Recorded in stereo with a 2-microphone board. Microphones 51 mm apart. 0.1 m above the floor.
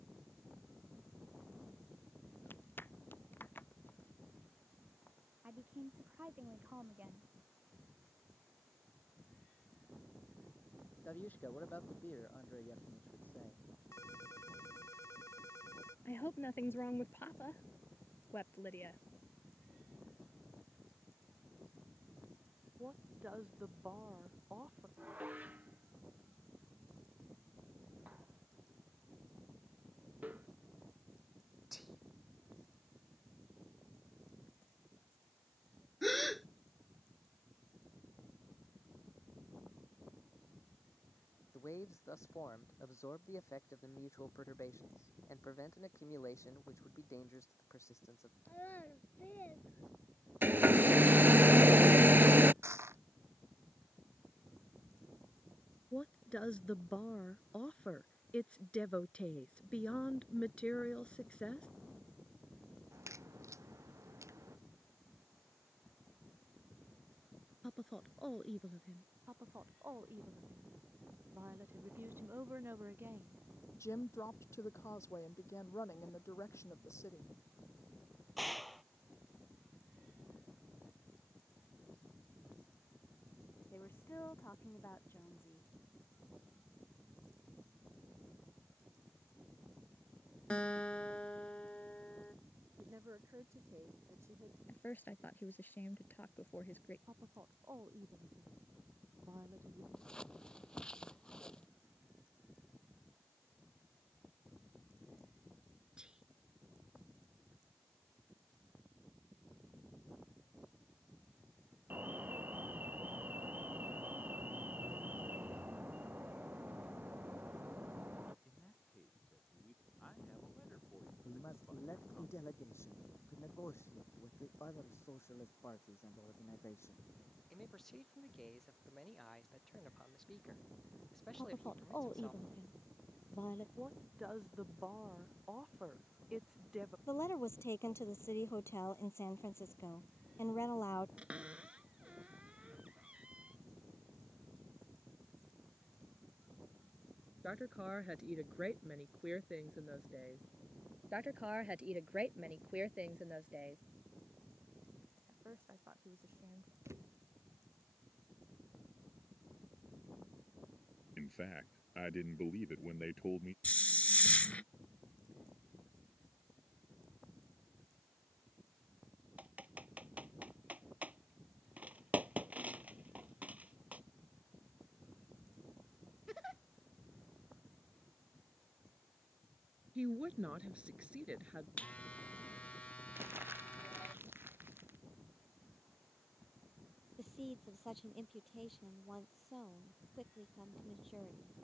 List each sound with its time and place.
2.5 s footsteps: 45° left (ahead or behind); by 5.3 s 40° left (ahead or behind)
5.4 s a woman speaking: 30° right (ahead or behind)
11.1 s a man speaking: 35° left (ahead or behind)
13.9 s a ringtone: 65° left (ahead or behind)
16.1 s a woman speaking: 50° left (ahead or behind)
22.8 s a woman speaking: 25° right (ahead or behind)
25.0 s dishes clattering: 30° right (ahead or behind)
31.7 s whispering: 5° right (ahead or behind)
36.0 s a gasp: centre (ahead or behind)
41.5 s a man speaking: 75° left (ahead or behind)
48.5 s a child speaking: 40° left (ahead or behind)
50.4 s a hair dryer: 45° right (ahead or behind)
52.6 s crushing: 60° right (ahead or behind)
55.9 s a woman speaking: 20° left (ahead or behind)
62.9 s a crack: 75° right (ahead or behind)
67.6 s a woman speaking: 5° left (ahead or behind)
69.3 s a woman speaking: 45° right (ahead or behind)
73.7 s a woman speaking: 70° left (ahead or behind)
78.4 s a gunshot: centre (ahead or behind)
83.7 s a woman speaking: 50° left (ahead or behind)
90.5 s a guitar: 20° left (ahead or behind)
92.8 s a woman speaking: 60° right (ahead or behind)
94.7 s a woman speaking: 40° left (ahead or behind)
97.1 s a woman speaking: 65° right (ahead or behind)
99.9 s scissors: 20° left (ahead or behind)
106.0 s whispering: 20° right (ahead or behind)
111.9 s an alarm: 35° right (ahead or behind)
118.5 s a man speaking: 20° left (ahead or behind)
121.2 s a man speaking: 60° left (ahead or behind)
127.5 s a man speaking: 10° left (ahead or behind)
131.4 s a woman speaking: 40° left (ahead or behind)
133.8 s a woman speaking: 10° right (ahead or behind)
137.1 s a woman speaking: 60° left (ahead or behind)
141.2 s a cupboard door: 25° right (ahead or behind)
147.4 s a woman speaking: 15° right (ahead or behind)
151.1 s a woman speaking: 25° right (ahead or behind)
155.3 s a woman speaking: 50° right (ahead or behind)
156.8 s a thud: 65° right (ahead or behind)
161.2 s a man speaking: 5° left (ahead or behind)
163.6 s a hiss: 30° left (ahead or behind)
169.4 s typing on a keyboard: 30° right (ahead or behind)
176.3 s a giggle: 5° right (ahead or behind)
179.9 s a woman speaking: 25° right (ahead or behind)
181.8 s a buzzer: 25° left (ahead or behind)
183.2 s crumpling: 45° right (ahead or behind)
187.2 s a woman speaking: centre (ahead or behind)